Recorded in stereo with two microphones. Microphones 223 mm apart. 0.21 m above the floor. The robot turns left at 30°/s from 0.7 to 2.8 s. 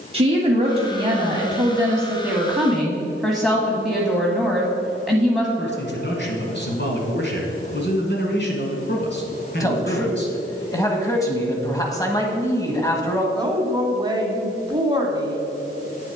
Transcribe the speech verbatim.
She even wrote to Vienna and told Dennis that they were coming, herself and Theodora North, and he must... First introduction of the symbolic worship was in the veneration of the cross. Tell the truth. It had occurred to me that perhaps I might leave after all. Go away, you bore me.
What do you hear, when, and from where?
0.1 s a woman speaking: 115° right, 1.2 m; by 5.5 s straight behind, 1.2 m
5.6 s a man speaking: 50° left (ahead or behind), 1.9 m
9.6 s a man speaking: 15° left (ahead or behind), 1.4 m
13.3 s a woman speaking: 20° right (ahead or behind), 1.3 m